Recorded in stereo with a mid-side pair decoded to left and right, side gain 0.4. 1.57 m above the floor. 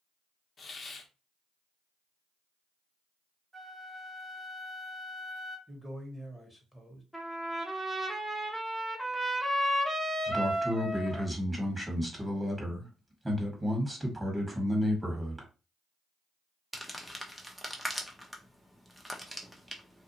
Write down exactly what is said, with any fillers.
You're going there, I suppose. The doctor obeyed his injunctions to the letter, and at once departed from the neighborhood.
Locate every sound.
0.6 s a hiss: 45° left, 0.8 m
3.5 s a flute: 20° right, 1.4 m
5.7 s a man speaking: 5° right, 1.2 m
7.1 s a trumpet: straight ahead, 0.9 m
10.3 s a man speaking: 15° right, 1.5 m
16.7 s crumpling: straight ahead, 0.8 m